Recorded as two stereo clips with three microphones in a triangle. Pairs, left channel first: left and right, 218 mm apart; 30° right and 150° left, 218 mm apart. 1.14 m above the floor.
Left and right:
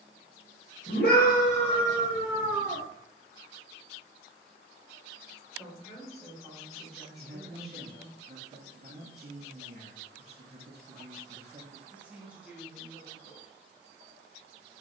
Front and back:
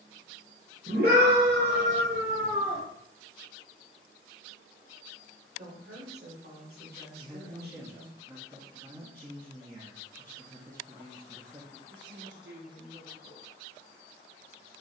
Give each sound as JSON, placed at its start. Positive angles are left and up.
{"t": 0.9, "sound": "a scream", "azimuth_deg": 115, "distance_m": 1.1}
{"t": 5.6, "sound": "a woman speaking", "azimuth_deg": 180, "distance_m": 1.2}
{"t": 7.1, "sound": "a man speaking", "azimuth_deg": -135, "distance_m": 0.5}
{"t": 11.9, "sound": "a woman speaking", "azimuth_deg": -175, "distance_m": 1.3}